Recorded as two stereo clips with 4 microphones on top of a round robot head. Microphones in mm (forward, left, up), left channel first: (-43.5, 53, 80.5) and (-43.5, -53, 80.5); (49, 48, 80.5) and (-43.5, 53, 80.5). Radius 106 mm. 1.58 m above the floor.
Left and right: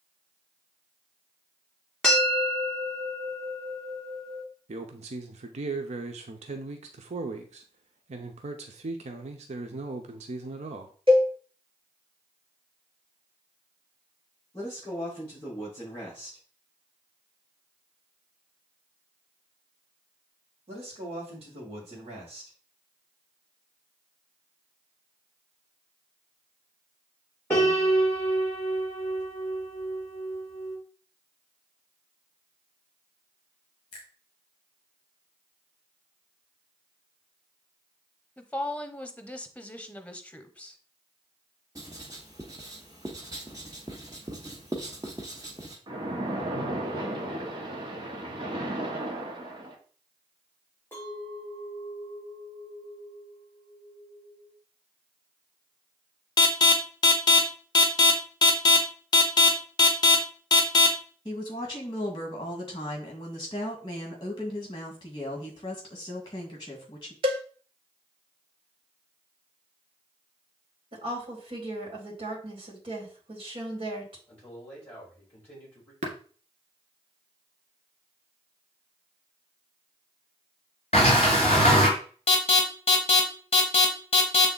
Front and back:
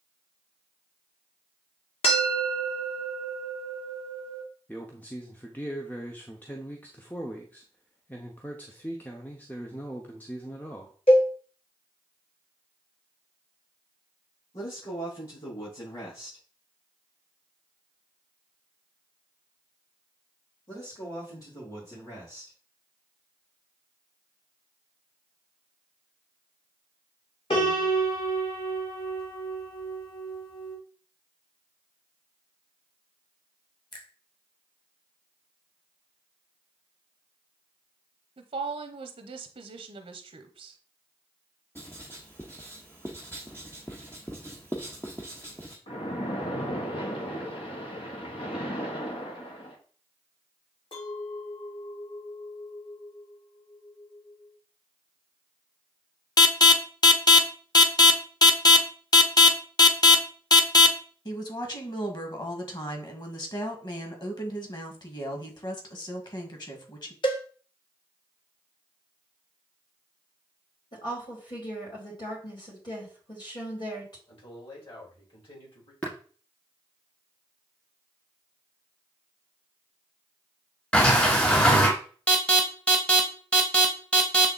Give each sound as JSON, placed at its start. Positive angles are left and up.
{"t": 2.0, "sound": "a bell", "azimuth_deg": 5, "distance_m": 1.7}
{"t": 4.7, "sound": "a man speaking", "azimuth_deg": -80, "distance_m": 0.7}
{"t": 11.1, "sound": "a cowbell", "azimuth_deg": -40, "distance_m": 1.5}
{"t": 14.5, "sound": "a man speaking", "azimuth_deg": 25, "distance_m": 4.0}
{"t": 20.7, "sound": "a man speaking", "azimuth_deg": -60, "distance_m": 2.0}
{"t": 27.5, "sound": "a piano", "azimuth_deg": 15, "distance_m": 1.6}
{"t": 33.9, "sound": "a finger snap", "azimuth_deg": 35, "distance_m": 1.7}
{"t": 38.4, "sound": "a woman speaking", "azimuth_deg": 165, "distance_m": 0.8}
{"t": 41.8, "sound": "writing", "azimuth_deg": -60, "distance_m": 0.9}
{"t": 45.9, "sound": "a splash", "azimuth_deg": -35, "distance_m": 1.2}
{"t": 50.9, "sound": "a clink", "azimuth_deg": 15, "distance_m": 1.5}
{"t": 56.4, "sound": "an alarm", "azimuth_deg": 40, "distance_m": 0.9}
{"t": 61.2, "sound": "a woman speaking", "azimuth_deg": 35, "distance_m": 1.9}
{"t": 67.2, "sound": "a cowbell", "azimuth_deg": -45, "distance_m": 0.6}
{"t": 70.9, "sound": "a woman speaking", "azimuth_deg": -50, "distance_m": 2.5}
{"t": 74.3, "sound": "a man speaking", "azimuth_deg": 15, "distance_m": 5.0}
{"t": 76.0, "sound": "tapping", "azimuth_deg": -85, "distance_m": 1.8}
{"t": 80.9, "sound": "a sliding door", "azimuth_deg": 60, "distance_m": 1.6}
{"t": 82.3, "sound": "an alarm", "azimuth_deg": 70, "distance_m": 0.9}